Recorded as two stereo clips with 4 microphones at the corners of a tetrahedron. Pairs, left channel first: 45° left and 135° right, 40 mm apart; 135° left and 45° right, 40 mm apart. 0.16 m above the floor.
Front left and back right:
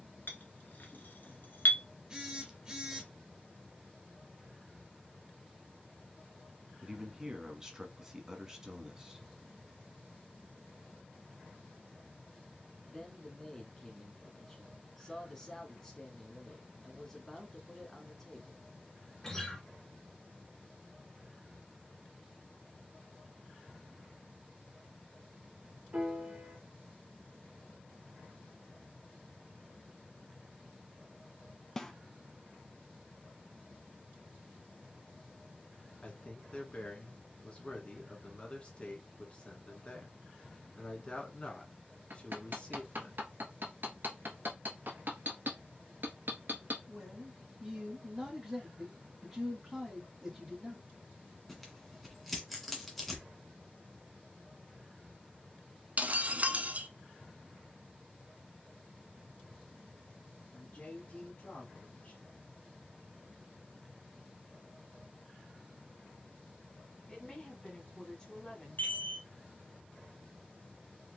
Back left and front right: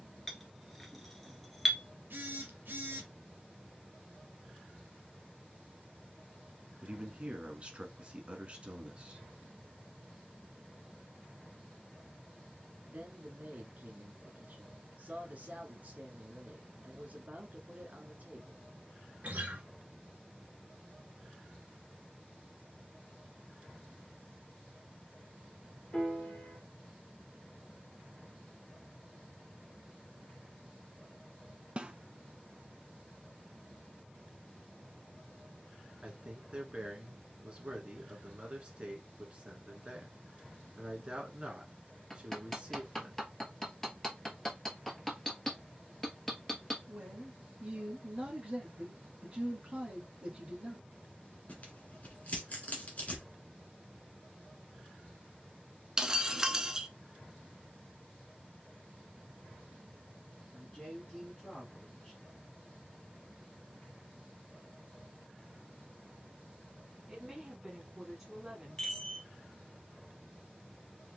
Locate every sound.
0.3 s a clink: 50° left, 1.2 m
2.1 s a phone buzzing: 60° right, 1.3 m
6.8 s a man speaking: 70° right, 1.2 m
12.9 s a man speaking: 30° right, 1.5 m
19.2 s a guitar: 25° right, 1.2 m
25.9 s a piano: 175° right, 1.4 m
31.8 s a snare drum: 20° right, 0.6 m
36.0 s a man speaking: straight ahead, 1.4 m
42.1 s hammering: 145° right, 1.3 m
46.9 s a man speaking: 55° right, 1.5 m
51.5 s tearing paper: 135° left, 1.6 m
56.0 s breaking glass: 115° right, 0.5 m
60.5 s a man speaking: 60° left, 1.6 m
67.1 s a woman speaking: 30° left, 1.3 m
68.8 s a chime: 60° left, 2.0 m